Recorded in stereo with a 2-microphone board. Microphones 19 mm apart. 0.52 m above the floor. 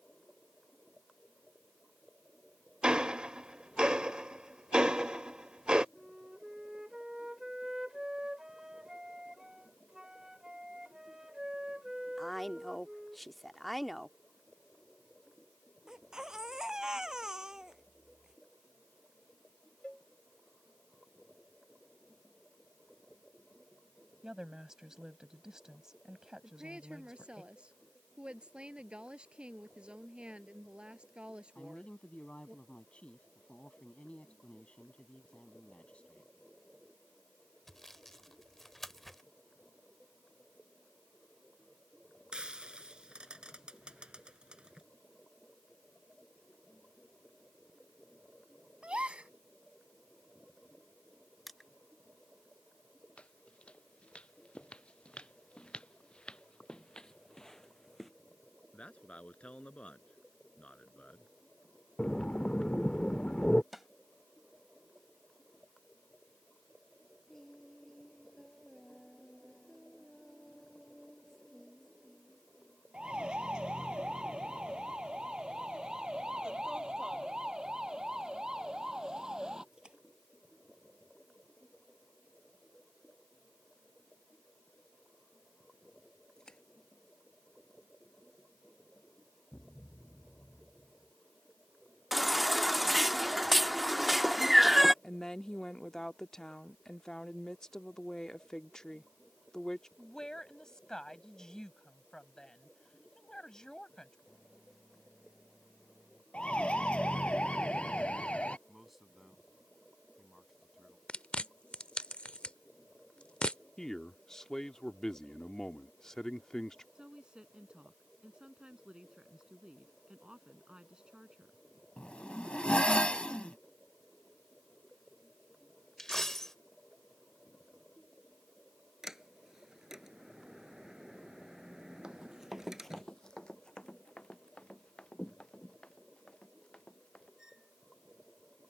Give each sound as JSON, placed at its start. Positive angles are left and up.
{"t": 2.8, "sound": "ticking", "side_deg": -50}
{"t": 6.0, "sound": "a flute", "side_deg": -30}
{"t": 12.2, "sound": "a woman speaking", "side_deg": 5}
{"t": 15.9, "sound": "a baby crying", "side_deg": -30}
{"t": 19.8, "sound": "a cowbell", "side_deg": 40}
{"t": 24.2, "sound": "a woman speaking", "side_deg": -30}
{"t": 26.4, "sound": "a woman speaking", "side_deg": -55}
{"t": 31.6, "sound": "a woman speaking", "side_deg": 70}
{"t": 37.7, "sound": "sawing", "side_deg": 15}
{"t": 42.3, "sound": "frying", "side_deg": -50}
{"t": 48.8, "sound": "a gasp", "side_deg": -65}
{"t": 51.5, "sound": "crushing", "side_deg": 5}
{"t": 53.2, "sound": "footsteps", "side_deg": 70}
{"t": 58.7, "sound": "a man speaking", "side_deg": 80}
{"t": 62.0, "sound": "breathing", "side_deg": 50}
{"t": 63.7, "sound": "a snare drum", "side_deg": -10}
{"t": 67.3, "sound": "singing", "side_deg": 15}
{"t": 72.9, "sound": "a siren", "side_deg": -55}
{"t": 79.7, "sound": "a splash", "side_deg": -45}
{"t": 86.4, "sound": "a splash", "side_deg": 40}
{"t": 89.5, "sound": "a thud", "side_deg": 65}
{"t": 92.1, "sound": "a baby crying", "side_deg": -10}
{"t": 95.0, "sound": "a woman speaking", "side_deg": 30}
{"t": 100.0, "sound": "a woman speaking", "side_deg": 35}
{"t": 104.3, "sound": "a microwave", "side_deg": -45}
{"t": 106.3, "sound": "a siren", "side_deg": 70}
{"t": 108.7, "sound": "a man speaking", "side_deg": -5}
{"t": 111.1, "sound": "chewing", "side_deg": 70}
{"t": 113.8, "sound": "a man speaking", "side_deg": 30}
{"t": 117.0, "sound": "a woman speaking", "side_deg": -45}
{"t": 122.0, "sound": "a zipper", "side_deg": 70}
{"t": 126.0, "sound": "a dropped coin", "side_deg": 25}
{"t": 129.0, "sound": "a sliding door", "side_deg": -25}
{"t": 132.0, "sound": "running footsteps", "side_deg": -45}
{"t": 137.4, "sound": "a squeak", "side_deg": -30}